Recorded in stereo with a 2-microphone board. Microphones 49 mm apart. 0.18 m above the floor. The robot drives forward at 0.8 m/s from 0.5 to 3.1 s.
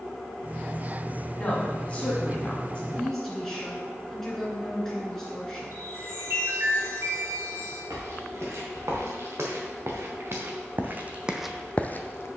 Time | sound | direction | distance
1.4 | a woman speaking | 30° left (ahead or behind) | 1.7 m
3.0 | a woman speaking | 10° left (ahead or behind) | 2.5 m
5.7 | a chime | 65° right (ahead or behind) | 2.5 m
7.9 | footsteps | 70° right (ahead or behind) | 3 m